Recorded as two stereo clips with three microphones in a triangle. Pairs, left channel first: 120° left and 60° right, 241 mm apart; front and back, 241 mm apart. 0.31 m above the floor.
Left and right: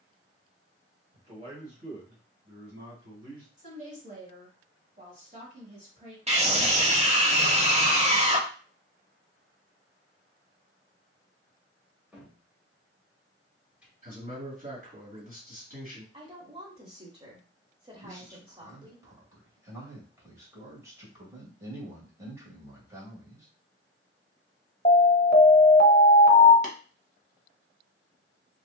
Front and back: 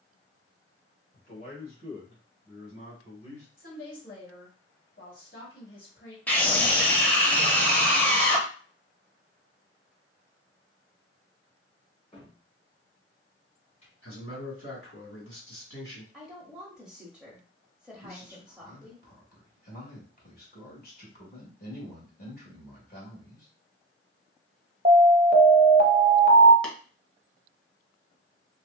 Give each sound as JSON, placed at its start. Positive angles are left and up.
{"t": 1.1, "sound": "a man speaking", "azimuth_deg": 0, "distance_m": 1.3}
{"t": 3.6, "sound": "a woman speaking", "azimuth_deg": -15, "distance_m": 2.0}
{"t": 6.3, "sound": "a scream", "azimuth_deg": -75, "distance_m": 0.9}
{"t": 12.1, "sound": "a cupboard door", "azimuth_deg": 20, "distance_m": 1.6}
{"t": 14.0, "sound": "a man speaking", "azimuth_deg": -15, "distance_m": 2.0}
{"t": 16.1, "sound": "a woman speaking", "azimuth_deg": -95, "distance_m": 0.9}
{"t": 18.0, "sound": "a man speaking", "azimuth_deg": 10, "distance_m": 1.8}
{"t": 24.9, "sound": "an alarm", "azimuth_deg": 150, "distance_m": 0.9}
{"t": 26.6, "sound": "tapping", "azimuth_deg": 85, "distance_m": 1.2}